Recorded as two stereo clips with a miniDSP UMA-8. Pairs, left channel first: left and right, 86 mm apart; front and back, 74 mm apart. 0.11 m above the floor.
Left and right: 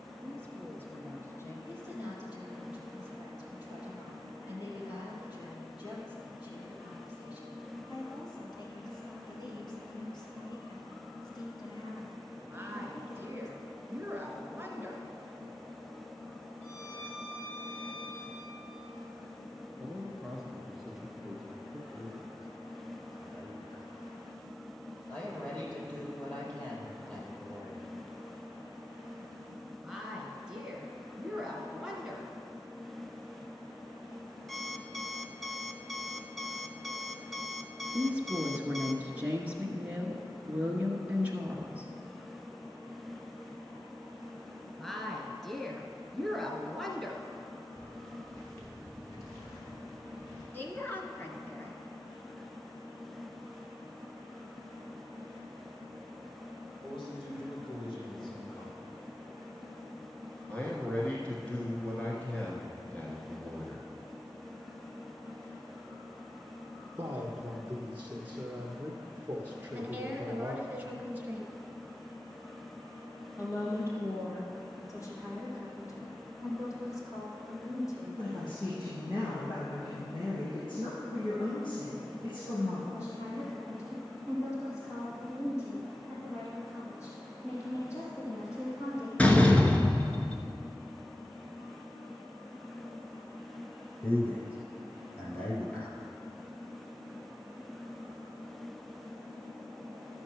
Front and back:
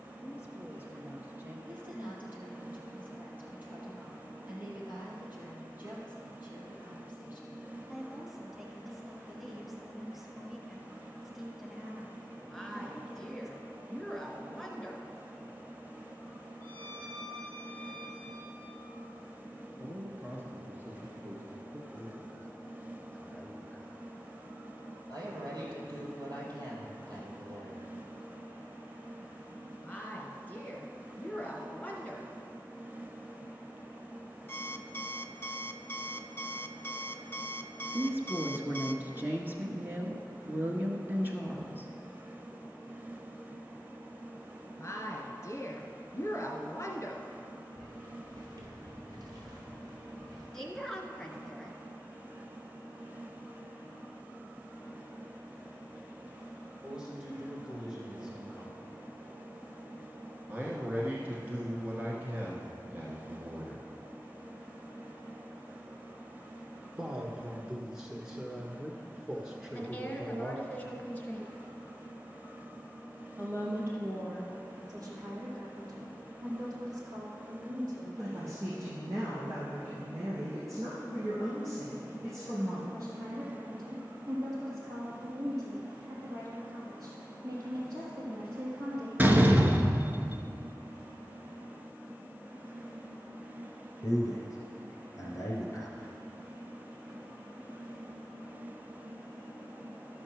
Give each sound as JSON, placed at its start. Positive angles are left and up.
{"t": 0.2, "sound": "a woman speaking", "azimuth_deg": 145, "distance_m": 1.3}
{"t": 1.7, "sound": "a woman speaking", "azimuth_deg": 115, "distance_m": 3.5}
{"t": 7.9, "sound": "a woman speaking", "azimuth_deg": 95, "distance_m": 2.0}
{"t": 12.5, "sound": "a woman speaking", "azimuth_deg": -75, "distance_m": 1.4}
{"t": 16.6, "sound": "a violin", "azimuth_deg": 160, "distance_m": 2.0}
{"t": 19.8, "sound": "a man speaking", "azimuth_deg": -170, "distance_m": 1.2}
{"t": 21.9, "sound": "a man speaking", "azimuth_deg": 70, "distance_m": 2.5}
{"t": 25.1, "sound": "a man speaking", "azimuth_deg": 155, "distance_m": 3.5}
{"t": 29.8, "sound": "a woman speaking", "azimuth_deg": -15, "distance_m": 1.7}
{"t": 34.5, "sound": "an alarm clock", "azimuth_deg": 5, "distance_m": 0.5}
{"t": 37.9, "sound": "a woman speaking", "azimuth_deg": -145, "distance_m": 1.2}
{"t": 44.8, "sound": "a woman speaking", "azimuth_deg": 10, "distance_m": 1.4}
{"t": 47.8, "sound": "footsteps", "azimuth_deg": 155, "distance_m": 3.5}
{"t": 50.5, "sound": "a woman speaking", "azimuth_deg": 75, "distance_m": 1.1}
{"t": 56.8, "sound": "a man speaking", "azimuth_deg": 100, "distance_m": 4.0}
{"t": 60.5, "sound": "a man speaking", "azimuth_deg": 145, "distance_m": 1.3}
{"t": 67.0, "sound": "a man speaking", "azimuth_deg": -110, "distance_m": 1.1}
{"t": 69.7, "sound": "a woman speaking", "azimuth_deg": -45, "distance_m": 1.2}
{"t": 73.4, "sound": "a woman speaking", "azimuth_deg": 135, "distance_m": 3.0}
{"t": 74.9, "sound": "a woman speaking", "azimuth_deg": 145, "distance_m": 4.0}
{"t": 78.2, "sound": "a woman speaking", "azimuth_deg": 125, "distance_m": 4.0}
{"t": 82.9, "sound": "a woman speaking", "azimuth_deg": 140, "distance_m": 3.0}
{"t": 89.2, "sound": "a door slam", "azimuth_deg": 150, "distance_m": 0.8}
{"t": 94.0, "sound": "a man speaking", "azimuth_deg": 30, "distance_m": 2.0}